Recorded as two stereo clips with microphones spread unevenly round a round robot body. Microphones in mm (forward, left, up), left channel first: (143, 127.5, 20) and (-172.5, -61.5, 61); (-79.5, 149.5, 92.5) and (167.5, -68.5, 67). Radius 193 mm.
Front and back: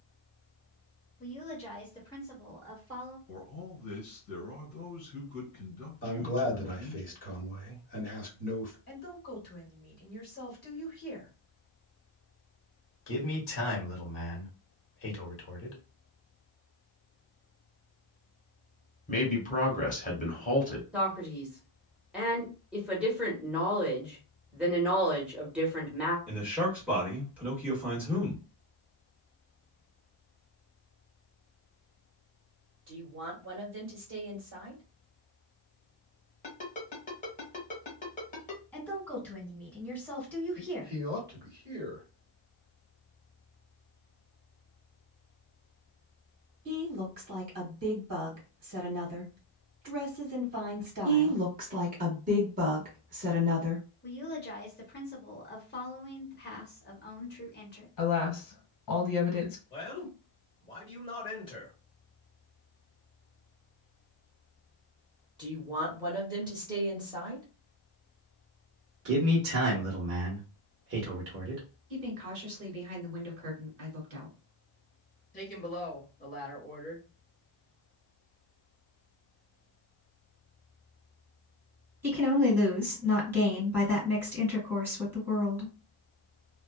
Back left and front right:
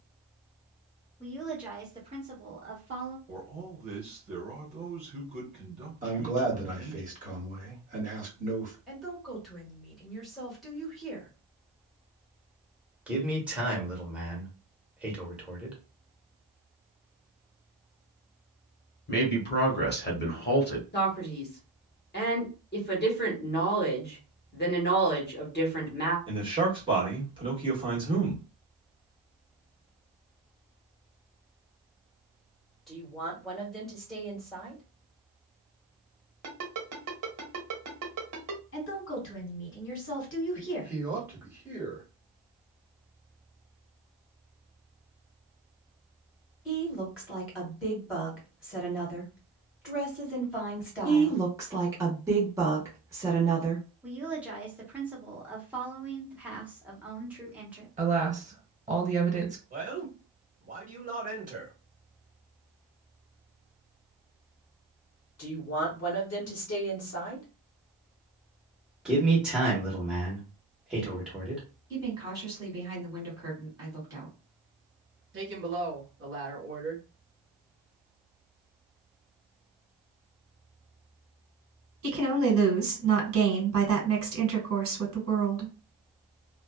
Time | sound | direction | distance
1.2 | a woman speaking | 50° left | 1.2 m
3.3 | a man speaking | 15° left | 1.7 m
6.0 | a man speaking | 5° right | 1.7 m
8.9 | a woman speaking | 40° left | 1.5 m
13.1 | a man speaking | 35° left | 1.3 m
19.1 | a man speaking | 85° left | 1.3 m
20.9 | a man speaking | 115° left | 1.3 m
26.3 | a man speaking | 50° right | 1.5 m
32.9 | a woman speaking | 125° right | 1.4 m
36.4 | a ringtone | 35° right | 1.0 m
38.7 | a woman speaking | 105° left | 1.8 m
40.5 | a man speaking | 110° right | 1.5 m
46.6 | a woman speaking | 140° right | 1.5 m
51.0 | a woman speaking | 100° right | 0.9 m
54.0 | a woman speaking | 35° left | 1.1 m
58.0 | a woman speaking | 20° left | 1.5 m
59.7 | a man speaking | 15° right | 1.4 m
65.4 | a woman speaking | 130° left | 1.3 m
69.0 | a man speaking | 120° right | 0.9 m
71.9 | a woman speaking | 110° right | 1.4 m
75.3 | a woman speaking | 20° right | 1.5 m
82.0 | a woman speaking | 60° right | 1.7 m